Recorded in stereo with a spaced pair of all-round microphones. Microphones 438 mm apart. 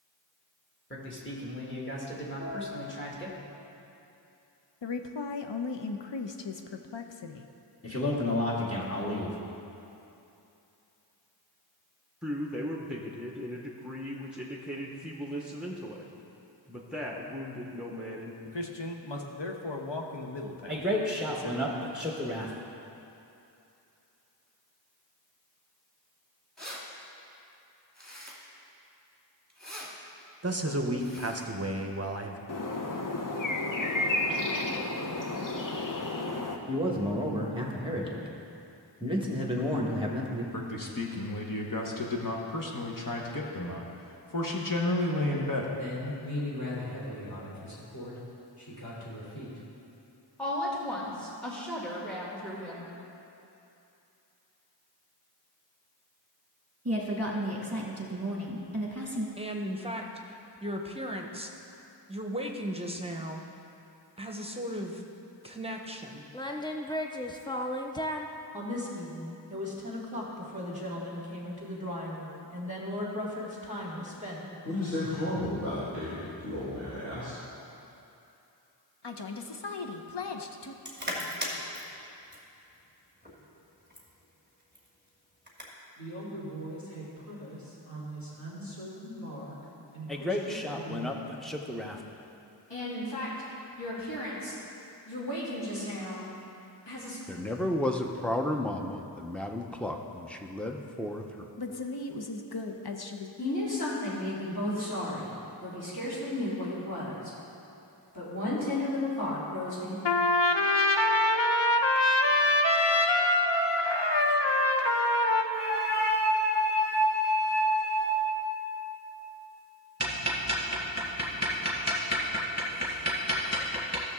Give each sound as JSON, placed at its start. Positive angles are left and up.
{"t": 0.9, "sound": "a man speaking", "side_deg": 25, "distance_m": 1.9}
{"t": 2.4, "sound": "a piano", "side_deg": -30, "distance_m": 1.5}
{"t": 4.8, "sound": "a woman speaking", "side_deg": 70, "distance_m": 0.6}
{"t": 7.8, "sound": "a man speaking", "side_deg": 30, "distance_m": 1.6}
{"t": 12.2, "sound": "a man speaking", "side_deg": 0, "distance_m": 0.9}
{"t": 18.4, "sound": "a man speaking", "side_deg": 70, "distance_m": 0.9}
{"t": 20.7, "sound": "a man speaking", "side_deg": 0, "distance_m": 0.9}
{"t": 26.6, "sound": "keys jangling", "side_deg": 0, "distance_m": 1.6}
{"t": 30.4, "sound": "a man speaking", "side_deg": -35, "distance_m": 0.7}
{"t": 32.5, "sound": "a bird", "side_deg": 45, "distance_m": 0.8}
{"t": 36.7, "sound": "a man speaking", "side_deg": -10, "distance_m": 1.3}
{"t": 40.5, "sound": "a man speaking", "side_deg": 45, "distance_m": 1.2}
{"t": 45.8, "sound": "a man speaking", "side_deg": 50, "distance_m": 3.0}
{"t": 50.4, "sound": "a woman speaking", "side_deg": 0, "distance_m": 1.9}
{"t": 56.9, "sound": "a woman speaking", "side_deg": -35, "distance_m": 1.4}
{"t": 59.4, "sound": "a woman speaking", "side_deg": -15, "distance_m": 0.7}
{"t": 66.3, "sound": "singing", "side_deg": 10, "distance_m": 0.5}
{"t": 68.5, "sound": "a woman speaking", "side_deg": -15, "distance_m": 1.9}
{"t": 74.7, "sound": "a man speaking", "side_deg": 30, "distance_m": 1.7}
{"t": 79.0, "sound": "a woman speaking", "side_deg": 65, "distance_m": 0.8}
{"t": 80.8, "sound": "crushing", "side_deg": -25, "distance_m": 2.0}
{"t": 86.0, "sound": "a woman speaking", "side_deg": 40, "distance_m": 3.0}
{"t": 90.1, "sound": "a man speaking", "side_deg": 0, "distance_m": 0.8}
{"t": 92.7, "sound": "a woman speaking", "side_deg": 70, "distance_m": 2.5}
{"t": 97.3, "sound": "a man speaking", "side_deg": 5, "distance_m": 0.5}
{"t": 101.6, "sound": "a woman speaking", "side_deg": 55, "distance_m": 0.6}
{"t": 103.4, "sound": "a woman speaking", "side_deg": 55, "distance_m": 3.0}
{"t": 110.0, "sound": "a trumpet", "side_deg": 70, "distance_m": 0.6}
{"t": 115.5, "sound": "a flute", "side_deg": 20, "distance_m": 2.5}
{"t": 120.0, "sound": "ticking", "side_deg": -35, "distance_m": 1.9}